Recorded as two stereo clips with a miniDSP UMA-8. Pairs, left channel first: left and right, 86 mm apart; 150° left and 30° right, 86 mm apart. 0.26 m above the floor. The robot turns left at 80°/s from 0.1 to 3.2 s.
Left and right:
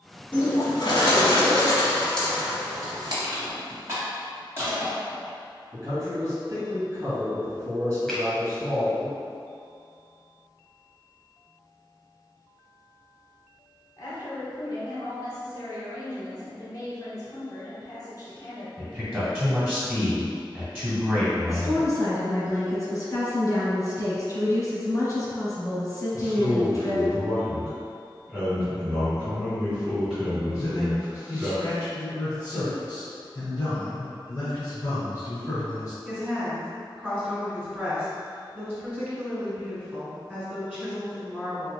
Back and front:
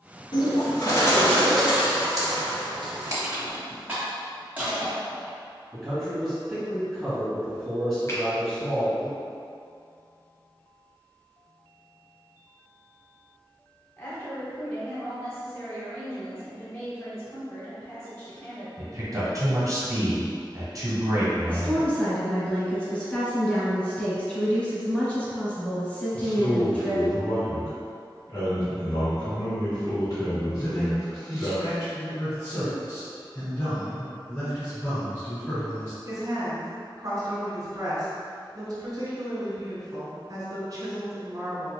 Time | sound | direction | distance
0.3 | a bird | 155° left | 1.1 m
3.2 | crushing | 80° right | 1.6 m
5.7 | a man speaking | 120° right | 1.8 m
8.1 | a finger snap | 170° left | 1.0 m
14.0 | a woman speaking | 110° left | 1.6 m
18.8 | a man speaking | 30° right | 1.7 m
21.5 | a woman speaking | 85° left | 1.6 m
26.1 | a man speaking | straight behind | 1.7 m
30.5 | a man speaking | 110° left | 1.3 m
36.0 | a woman speaking | 25° right | 1.4 m